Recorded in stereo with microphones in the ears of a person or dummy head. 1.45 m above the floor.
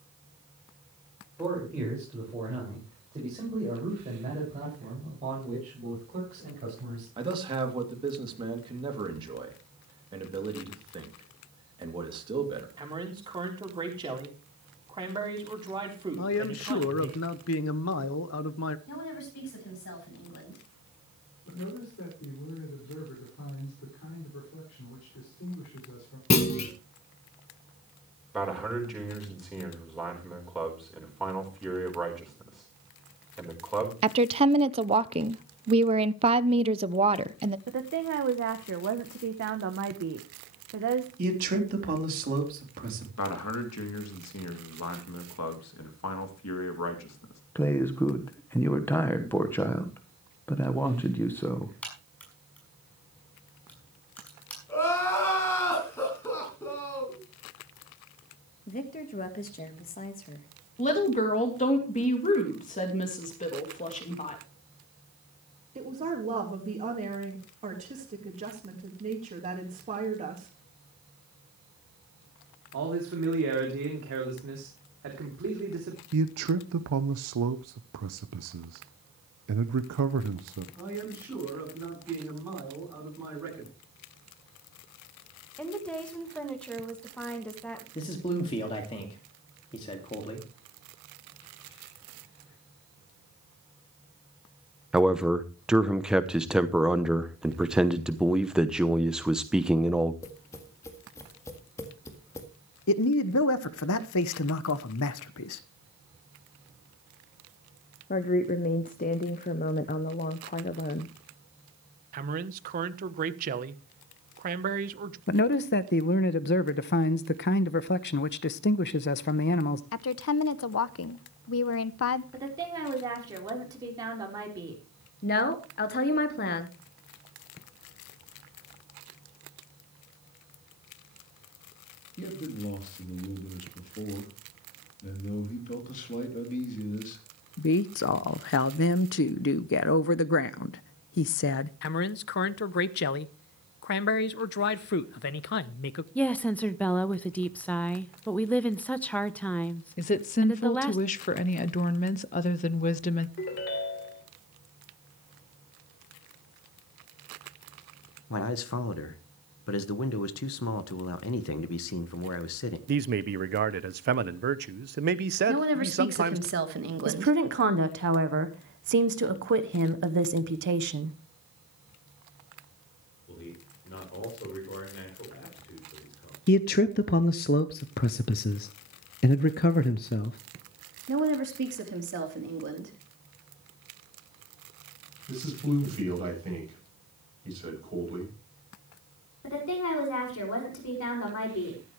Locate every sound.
1.4 s a man speaking: 10° right (ahead or behind), 5.5 m; by 7.1 s 45° right (ahead or behind), 8 m
7.2 s a man speaking: 25° right (ahead or behind), 3 m
12.8 s a man speaking: 20° right (ahead or behind), 3.5 m
16.2 s a man speaking: 65° left (ahead or behind), 0.9 m
18.9 s a woman speaking: 60° left (ahead or behind), 8.5 m
21.4 s a man speaking: 70° left (ahead or behind), 6 m
26.3 s a clunk: 35° left (ahead or behind), 1.4 m
28.3 s a man speaking: centre (ahead or behind), 4.5 m
34.0 s a woman speaking: 25° right (ahead or behind), 0.6 m
37.7 s a woman speaking: 60° right (ahead or behind), 1.0 m
41.2 s a man speaking: 40° right (ahead or behind), 3.5 m
43.2 s a man speaking: 80° left, 2.5 m
47.5 s a man speaking: 10° left (ahead or behind), 1.4 m
51.8 s a crack: 5° left (ahead or behind), 5.5 m
54.7 s crying: 15° left (ahead or behind), 5 m
58.7 s a woman speaking: 35° left (ahead or behind), 1.6 m
60.8 s a woman speaking: 30° left (ahead or behind), 2.5 m
65.8 s a woman speaking: 30° right (ahead or behind), 3 m
72.7 s a man speaking: 60° right (ahead or behind), 3 m
76.1 s a man speaking: 70° right (ahead or behind), 0.8 m
80.8 s a man speaking: 10° right (ahead or behind), 10 m
85.6 s a woman speaking: 5° left (ahead or behind), 2 m
88.0 s a man speaking: 25° left (ahead or behind), 2.5 m
94.9 s a man speaking: 5° right (ahead or behind), 0.8 m
100.2 s tapping: 15° left (ahead or behind), 1.8 m
102.9 s a man speaking: 70° left (ahead or behind), 1.0 m
108.1 s a woman speaking: 40° left (ahead or behind), 0.8 m
112.1 s a man speaking: 40° right (ahead or behind), 1.1 m
115.3 s a man speaking: 50° left (ahead or behind), 0.7 m
119.9 s a woman speaking: 75° left (ahead or behind), 0.7 m
122.3 s a woman speaking: 20° right (ahead or behind), 4.5 m
125.2 s a woman speaking: 40° left (ahead or behind), 1.3 m
132.2 s a man speaking: 35° left (ahead or behind), 3 m
137.6 s a woman speaking: 60° left (ahead or behind), 0.5 m
141.8 s a man speaking: 60° left (ahead or behind), 0.7 m
146.2 s a woman speaking: 10° left (ahead or behind), 0.7 m
150.0 s a woman speaking: 35° left (ahead or behind), 0.7 m
153.4 s a ringtone: 55° left (ahead or behind), 2.5 m
158.3 s a man speaking: 70° left (ahead or behind), 1.1 m
162.9 s a man speaking: 50° right (ahead or behind), 0.7 m
165.5 s a woman speaking: 55° right (ahead or behind), 1.6 m
167.1 s a woman speaking: 55° right (ahead or behind), 1.1 m
173.3 s a man speaking: 50° left (ahead or behind), 6.5 m
176.5 s a man speaking: 40° left (ahead or behind), 0.6 m
181.1 s a woman speaking: 55° right (ahead or behind), 3 m
185.3 s a man speaking: 30° right (ahead or behind), 8.5 m
189.4 s a woman speaking: 85° left, 6 m